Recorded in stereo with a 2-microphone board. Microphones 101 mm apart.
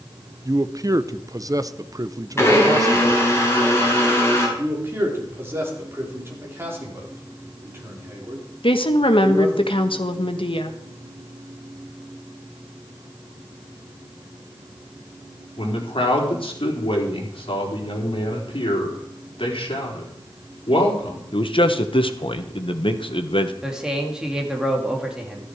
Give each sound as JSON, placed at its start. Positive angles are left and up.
{"t": 0.5, "sound": "a man speaking", "side_deg": -35, "distance_m": 0.7}
{"t": 2.4, "sound": "a blender", "side_deg": 30, "distance_m": 4.5}
{"t": 4.6, "sound": "a man speaking", "side_deg": -25, "distance_m": 4.5}
{"t": 8.6, "sound": "a woman speaking", "side_deg": 65, "distance_m": 1.3}
{"t": 15.6, "sound": "a man speaking", "side_deg": 70, "distance_m": 4.0}
{"t": 21.3, "sound": "a man speaking", "side_deg": 65, "distance_m": 1.3}
{"t": 23.6, "sound": "a man speaking", "side_deg": -5, "distance_m": 3.0}